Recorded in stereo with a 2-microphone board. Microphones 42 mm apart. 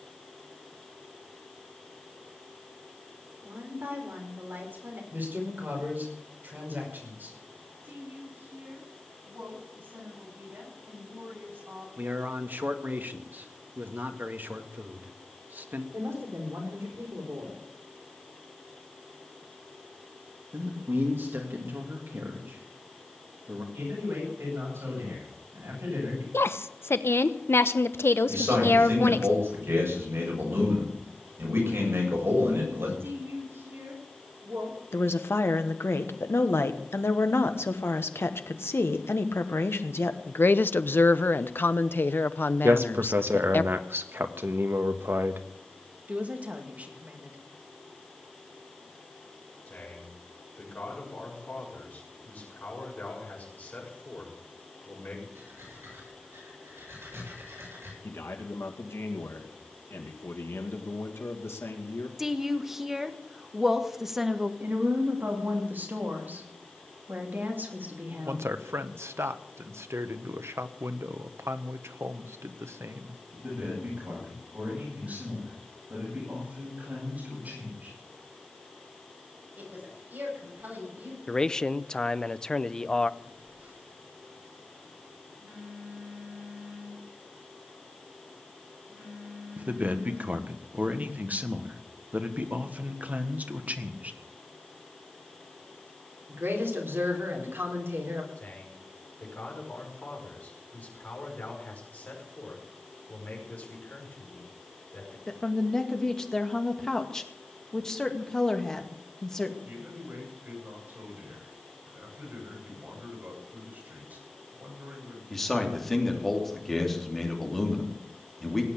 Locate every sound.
3.4 s a woman speaking: 50° right (ahead or behind), 4.5 m
5.1 s a man speaking: 50° right (ahead or behind), 5 m
7.8 s a woman speaking: 50° right (ahead or behind), 10 m
12.0 s a man speaking: 50° right (ahead or behind), 1.6 m
15.9 s a woman speaking: 85° right, 5.5 m
20.5 s a man speaking: 60° right (ahead or behind), 3 m
23.7 s a man speaking: 70° right (ahead or behind), 8.5 m
26.3 s a woman speaking: 70° left (ahead or behind), 0.9 m
28.3 s a man speaking: 70° right (ahead or behind), 7 m
33.0 s a woman speaking: 75° right (ahead or behind), 4.5 m
34.9 s a woman speaking: 70° left (ahead or behind), 1.3 m
40.3 s a woman speaking: 55° left (ahead or behind), 0.8 m
42.6 s a man speaking: 60° right (ahead or behind), 1.4 m
46.1 s a woman speaking: 35° right (ahead or behind), 2.5 m
49.7 s a man speaking: 40° left (ahead or behind), 7 m
55.4 s breathing: 70° right (ahead or behind), 8 m
58.0 s a man speaking: 75° left (ahead or behind), 2.5 m
62.2 s a woman speaking: 10° right (ahead or behind), 1.4 m
64.6 s a woman speaking: 50° right (ahead or behind), 3 m
68.3 s a man speaking: 85° right, 1.1 m
73.3 s a man speaking: 45° right (ahead or behind), 9.5 m
79.6 s a woman speaking: 50° right (ahead or behind), 9 m
81.3 s a man speaking: 15° left (ahead or behind), 0.6 m
83.2 s a phone buzzing: 45° right (ahead or behind), 8.5 m
89.6 s a man speaking: 40° right (ahead or behind), 1.6 m
96.3 s a woman speaking: 60° right (ahead or behind), 4 m
98.4 s a man speaking: 35° left (ahead or behind), 5 m
105.3 s a woman speaking: 15° left (ahead or behind), 2.0 m
109.7 s a man speaking: 40° right (ahead or behind), 8 m
115.3 s a man speaking: 5° left (ahead or behind), 3 m